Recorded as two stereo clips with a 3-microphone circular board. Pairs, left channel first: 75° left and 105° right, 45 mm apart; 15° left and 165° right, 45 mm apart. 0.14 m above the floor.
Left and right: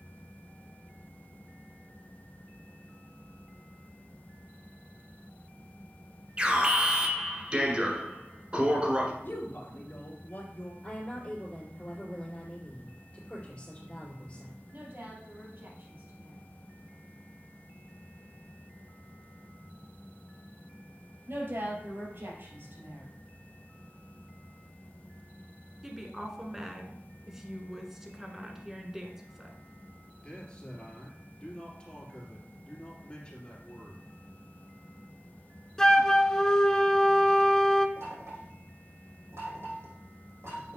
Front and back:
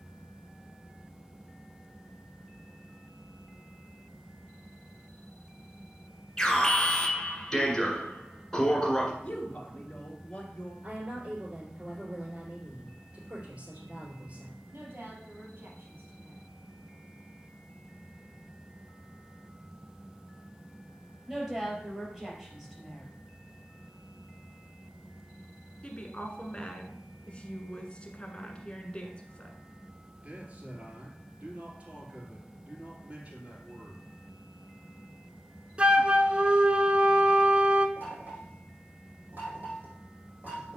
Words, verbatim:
Danger. Core corrupt. You hardly know what you're... I am not able then, however willing I may be, to purchase such a valuable set. No doubt there are objections to that. No doubt there were objections to merit. He'd be awful mad if you was to come out here and dance with us. Yes, said I. Do not talk of it. Do not mention that word.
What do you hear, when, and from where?
6.4 s an alarm: 60° right, 1.7 m
9.2 s a man speaking: 70° left, 2.0 m
10.8 s a woman speaking: 135° left, 3 m
14.7 s a woman speaking: 140° right, 3.5 m
21.3 s a woman speaking: 90° right, 4 m
25.8 s a woman speaking: 30° right, 1.3 m
30.2 s a man speaking: 140° left, 2.5 m
35.8 s a flute: 145° left, 0.6 m
38.0 s knocking: 120° right, 4.5 m